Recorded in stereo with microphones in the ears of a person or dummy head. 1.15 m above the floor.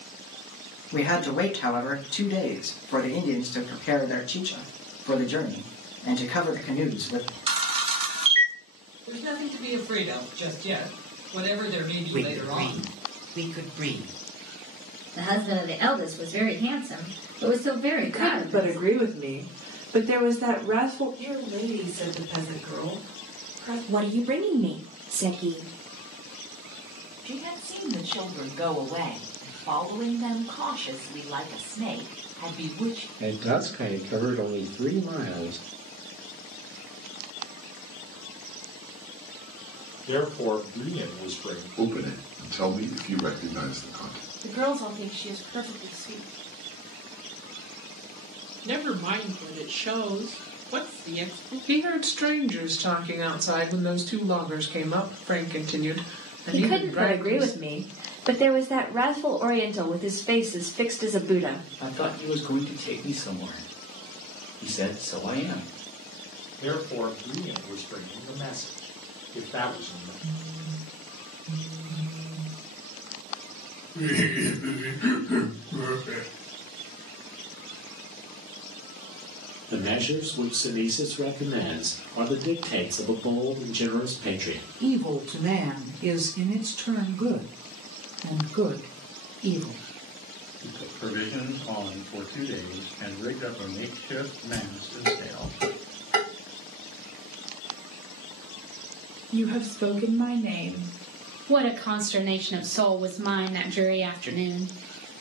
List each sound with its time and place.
0.9 s a man speaking: 45° left (ahead or behind), 0.7 m
7.5 s a camera shutter: 30° right (ahead or behind), 0.6 m
9.1 s a man speaking: 65° right (ahead or behind), 1.6 m
12.1 s a man speaking: 45° right (ahead or behind), 0.8 m
15.2 s a woman speaking: 65° right (ahead or behind), 1.4 m
18.0 s a woman speaking: 75° right (ahead or behind), 1.3 m
21.2 s a woman speaking: 50° right (ahead or behind), 2 m
23.9 s a woman speaking: 35° right (ahead or behind), 0.5 m
27.2 s a woman speaking: 40° right (ahead or behind), 1.5 m
33.2 s a man speaking: 50° right (ahead or behind), 0.9 m
40.1 s a man speaking: 30° left (ahead or behind), 0.9 m
41.8 s a man speaking: 20° right (ahead or behind), 1.3 m
44.4 s a woman speaking: 30° right (ahead or behind), 0.9 m
48.6 s a woman speaking: 35° right (ahead or behind), 0.5 m
51.7 s a woman speaking: 50° right (ahead or behind), 0.9 m
56.5 s a woman speaking: 15° right (ahead or behind), 0.6 m
61.8 s a man speaking: 25° left (ahead or behind), 0.7 m
66.6 s a man speaking: 15° left (ahead or behind), 1.0 m
70.2 s a phone buzzing: 70° right (ahead or behind), 1.8 m
74.0 s laughter: 20° left (ahead or behind), 1.4 m
79.7 s a man speaking: 60° right (ahead or behind), 1.7 m
84.8 s a woman speaking: 55° right (ahead or behind), 0.8 m
90.6 s a man speaking: 15° left (ahead or behind), 0.8 m
94.5 s dishes clattering: 50° right (ahead or behind), 2.5 m
99.3 s a woman speaking: 50° right (ahead or behind), 1.1 m
101.5 s a woman speaking: 55° right (ahead or behind), 0.6 m